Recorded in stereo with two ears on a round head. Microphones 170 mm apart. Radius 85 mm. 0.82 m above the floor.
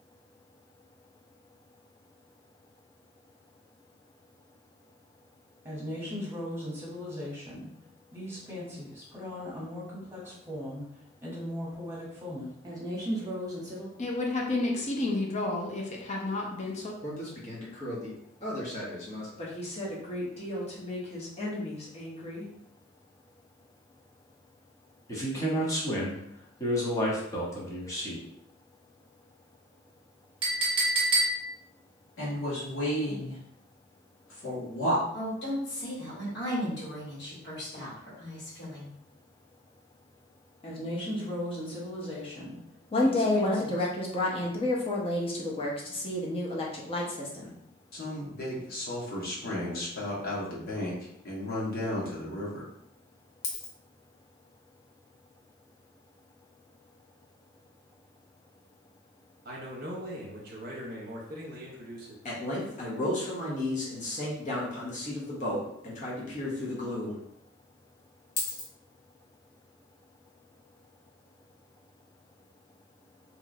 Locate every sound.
5.7 s a woman speaking: 10° right (ahead or behind), 1.3 m
12.6 s a woman speaking: 20° right (ahead or behind), 1.1 m
14.0 s a woman speaking: 35° left (ahead or behind), 0.7 m
17.0 s a man speaking: 35° left (ahead or behind), 1.3 m
19.4 s a woman speaking: 35° left (ahead or behind), 1.0 m
25.1 s a man speaking: 20° left (ahead or behind), 1.0 m
30.4 s a clink: 25° right (ahead or behind), 1.0 m
32.2 s a woman speaking: 70° left (ahead or behind), 1.4 m
35.1 s a woman speaking: 60° left (ahead or behind), 1.9 m
40.6 s a woman speaking: 30° left (ahead or behind), 1.1 m
42.9 s a woman speaking: 30° left (ahead or behind), 0.8 m
47.9 s a man speaking: 50° left (ahead or behind), 1.1 m
53.4 s a dropped coin: 55° left (ahead or behind), 0.8 m
59.5 s a man speaking: 50° right (ahead or behind), 0.8 m
62.2 s a man speaking: 40° left (ahead or behind), 1.0 m
68.4 s a dropped coin: 50° left (ahead or behind), 1.2 m